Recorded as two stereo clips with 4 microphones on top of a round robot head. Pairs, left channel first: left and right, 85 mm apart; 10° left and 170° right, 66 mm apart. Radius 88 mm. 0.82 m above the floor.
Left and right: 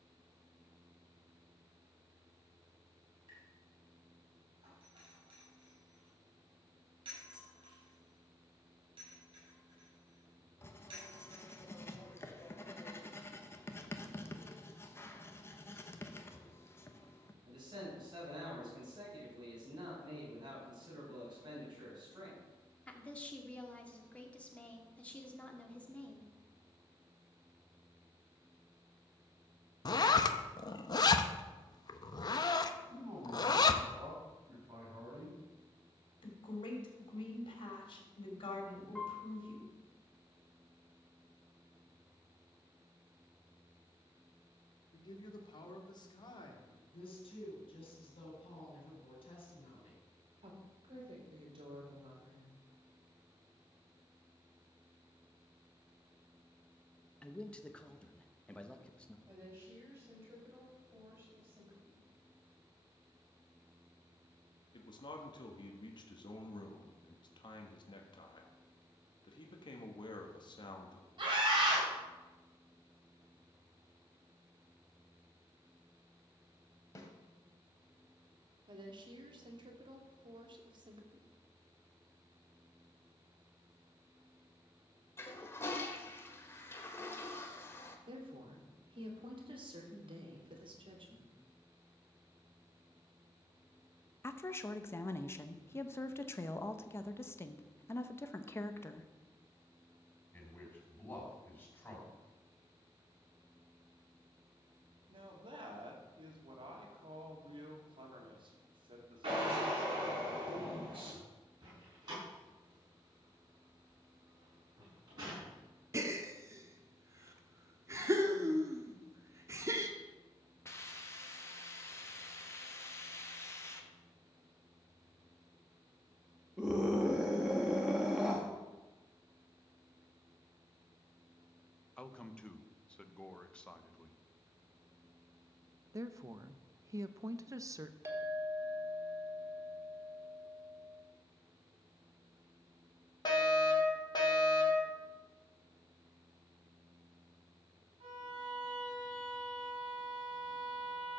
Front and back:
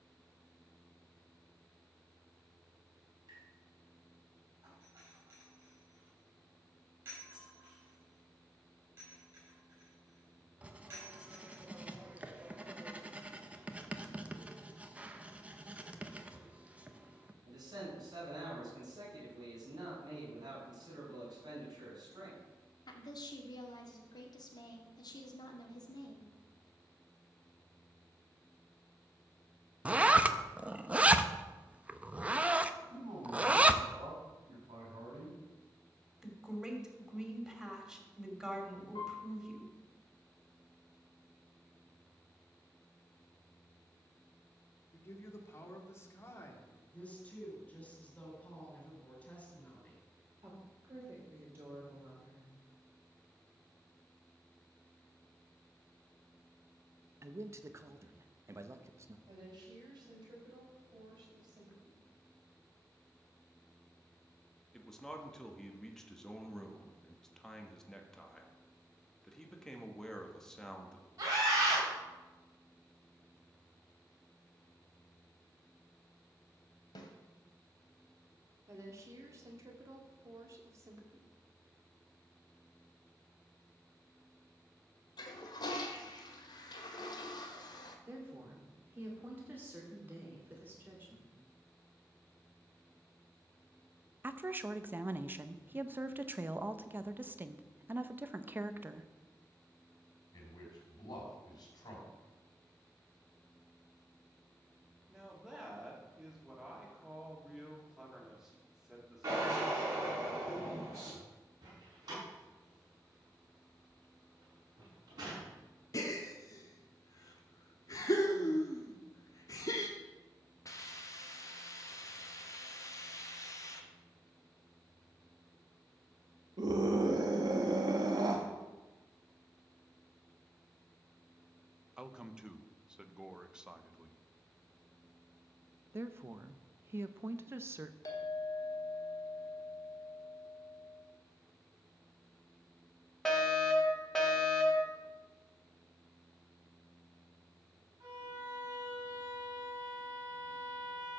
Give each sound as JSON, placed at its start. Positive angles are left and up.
{"t": 3.3, "sound": "tapping", "azimuth_deg": -135, "distance_m": 5.0}
{"t": 4.6, "sound": "a doorbell", "azimuth_deg": -110, "distance_m": 7.0}
{"t": 10.6, "sound": "writing", "azimuth_deg": 130, "distance_m": 1.2}
{"t": 17.4, "sound": "a man speaking", "azimuth_deg": -135, "distance_m": 5.5}
{"t": 22.9, "sound": "a woman speaking", "azimuth_deg": 15, "distance_m": 2.0}
{"t": 29.9, "sound": "a zipper", "azimuth_deg": 120, "distance_m": 0.7}
{"t": 32.9, "sound": "a man speaking", "azimuth_deg": -145, "distance_m": 6.5}
{"t": 36.2, "sound": "a woman speaking", "azimuth_deg": 110, "distance_m": 3.0}
{"t": 39.0, "sound": "a piano", "azimuth_deg": 10, "distance_m": 3.0}
{"t": 44.9, "sound": "a man speaking", "azimuth_deg": 60, "distance_m": 2.0}
{"t": 46.9, "sound": "a woman speaking", "azimuth_deg": 80, "distance_m": 4.5}
{"t": 50.4, "sound": "a woman speaking", "azimuth_deg": -115, "distance_m": 3.5}
{"t": 57.2, "sound": "a man speaking", "azimuth_deg": 165, "distance_m": 1.0}
{"t": 59.3, "sound": "a woman speaking", "azimuth_deg": -150, "distance_m": 5.0}
{"t": 64.7, "sound": "a man speaking", "azimuth_deg": 95, "distance_m": 1.5}
{"t": 71.2, "sound": "a scream", "azimuth_deg": -125, "distance_m": 6.0}
{"t": 77.0, "sound": "a snare drum", "azimuth_deg": 35, "distance_m": 1.9}
{"t": 78.7, "sound": "a woman speaking", "azimuth_deg": -120, "distance_m": 1.8}
{"t": 85.2, "sound": "a toilet flushing", "azimuth_deg": 30, "distance_m": 1.2}
{"t": 88.1, "sound": "a woman speaking", "azimuth_deg": -105, "distance_m": 2.5}
{"t": 94.2, "sound": "a woman speaking", "azimuth_deg": 140, "distance_m": 0.9}
{"t": 100.3, "sound": "a man speaking", "azimuth_deg": 25, "distance_m": 4.5}
{"t": 105.1, "sound": "a man speaking", "azimuth_deg": -85, "distance_m": 2.5}
{"t": 109.2, "sound": "a drill", "azimuth_deg": -115, "distance_m": 6.5}
{"t": 111.6, "sound": "a door slam", "azimuth_deg": -135, "distance_m": 6.0}
{"t": 115.9, "sound": "a gasp", "azimuth_deg": -35, "distance_m": 1.2}
{"t": 120.7, "sound": "a hiss", "azimuth_deg": 35, "distance_m": 1.6}
{"t": 126.6, "sound": "a scream", "azimuth_deg": -170, "distance_m": 1.1}
{"t": 132.0, "sound": "a man speaking", "azimuth_deg": 140, "distance_m": 0.9}
{"t": 135.9, "sound": "a woman speaking", "azimuth_deg": -125, "distance_m": 0.6}
{"t": 138.1, "sound": "a clink", "azimuth_deg": -30, "distance_m": 1.7}
{"t": 143.2, "sound": "a fire alarm", "azimuth_deg": 90, "distance_m": 3.0}
{"t": 148.0, "sound": "a violin", "azimuth_deg": -115, "distance_m": 4.0}